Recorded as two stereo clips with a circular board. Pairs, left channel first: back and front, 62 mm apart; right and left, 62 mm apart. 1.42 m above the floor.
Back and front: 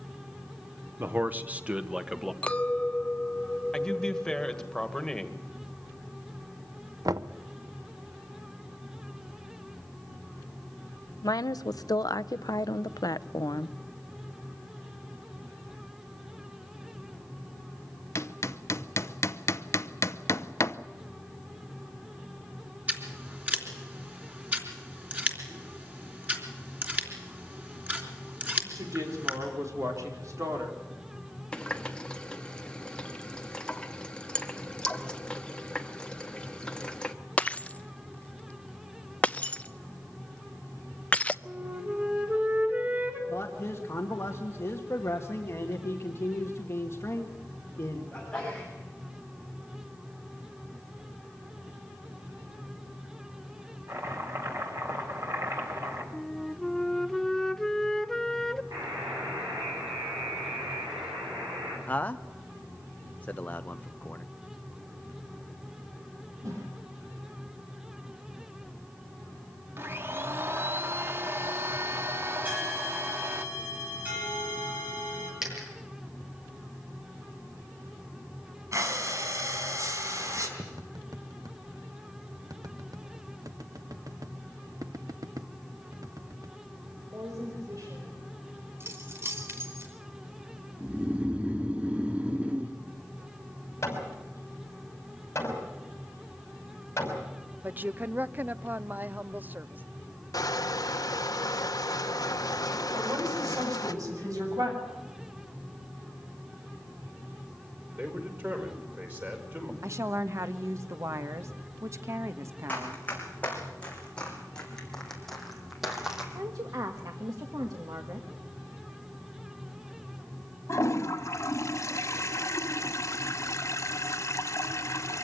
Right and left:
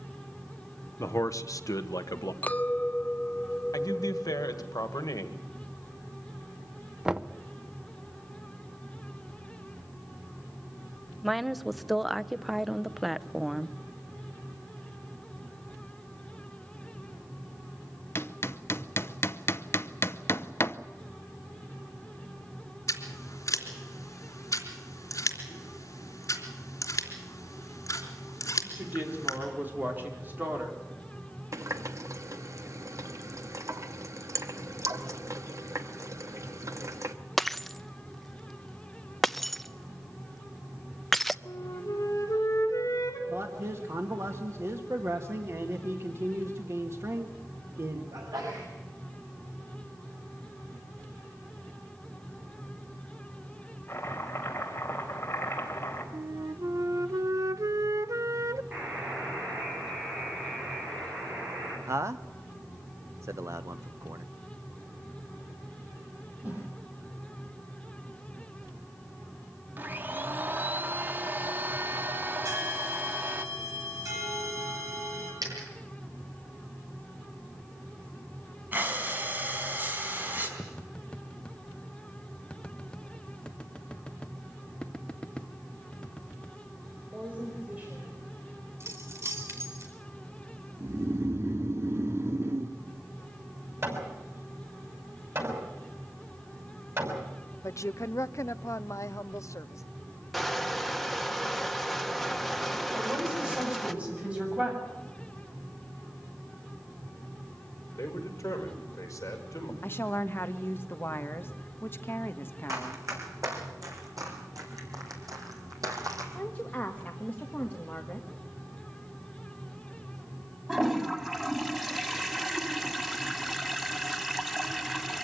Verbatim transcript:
The horse stood like a block. I give the affair its proper name. Miners were still occupied on the platform. Mister Dinsmore was watching his daughter. His convalescence is progressing, and if he continues to gain strength, in Huh? Said the loud one from the corner. But you can reckon upon my humble service. But what is the substance of his request? They were determined, they said, to... I shall learn how to use the wires which carry this power. Why don't you ask after Mister Thornton, Margaret?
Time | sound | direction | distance
1.0 | a man speaking | 55° right | 1.3 m
2.4 | a clink | 125° right | 0.6 m
3.7 | a man speaking | 100° right | 1.8 m
7.0 | knocking | 10° left | 0.6 m
11.2 | a woman speaking | straight behind | 0.8 m
18.1 | hammering | 140° right | 0.7 m
22.9 | scissors | 60° right | 3 m
28.6 | a woman speaking | 30° left | 4.5 m
31.5 | a running tap | 110° left | 1.2 m
37.4 | breaking glass | 170° right | 0.5 m
41.5 | a flute | 60° right | 4.5 m
43.3 | a man speaking | 135° left | 1.9 m
48.1 | a sneeze | 100° left | 7.5 m
53.9 | chopping | 35° right | 3.5 m
56.1 | a flute | 95° left | 0.6 m
58.7 | a buzzer | 25° left | 9 m
61.9 | a man speaking | 120° left | 0.7 m
66.4 | a whoosh | 25° left | 7.5 m
69.8 | a blender | 40° left | 1.3 m
72.5 | a bell | 60° left | 10 m
75.4 | a dropped coin | 85° left | 9 m
78.7 | breathing | 30° left | 4 m
80.6 | tapping | 15° right | 1.0 m
87.1 | a woman speaking | 25° left | 5 m
88.8 | keys jangling | 45° left | 4 m
90.8 | snoring | 60° left | 1.3 m
93.8 | hammering | 135° left | 6 m
97.6 | a woman speaking | 60° right | 0.7 m
100.3 | crushing | straight behind | 1.2 m
102.9 | a woman speaking | 20° left | 8 m
108.0 | a man speaking | 55° right | 5.5 m
109.8 | a woman speaking | 40° right | 1.3 m
112.7 | running footsteps | 115° left | 6 m
116.3 | a woman speaking | 25° right | 1.7 m
120.7 | a toilet flushing | 175° left | 1.8 m